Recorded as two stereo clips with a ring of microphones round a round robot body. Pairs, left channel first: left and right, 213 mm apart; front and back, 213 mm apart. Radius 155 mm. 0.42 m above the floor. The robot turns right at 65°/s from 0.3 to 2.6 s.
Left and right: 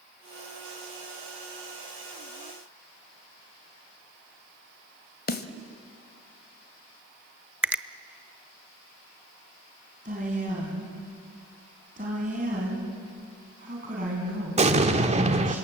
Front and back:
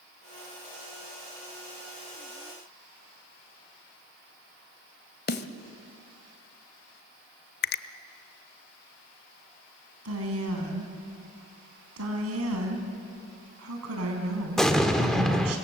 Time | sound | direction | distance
5.3 | a snare drum | 45° left | 1.4 m
7.6 | a finger snap | 10° right | 0.8 m
10.1 | a woman speaking | 155° right | 4 m
14.6 | an explosion | 85° right | 1.3 m